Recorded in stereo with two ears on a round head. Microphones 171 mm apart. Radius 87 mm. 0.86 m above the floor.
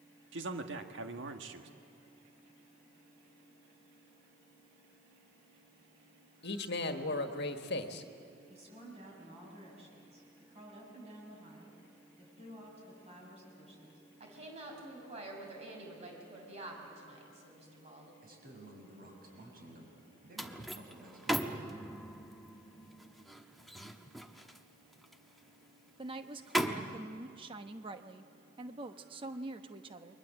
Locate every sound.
0.3 s a man speaking: 65° right (ahead or behind), 1.6 m
6.4 s a man speaking: 60° left (ahead or behind), 1.6 m
8.5 s a woman speaking: 35° right (ahead or behind), 7 m
14.2 s a woman speaking: 35° right (ahead or behind), 6 m
18.2 s a man speaking: 55° right (ahead or behind), 6 m
20.4 s a door slam: centre (ahead or behind), 0.9 m
26.0 s a woman speaking: 25° right (ahead or behind), 1.0 m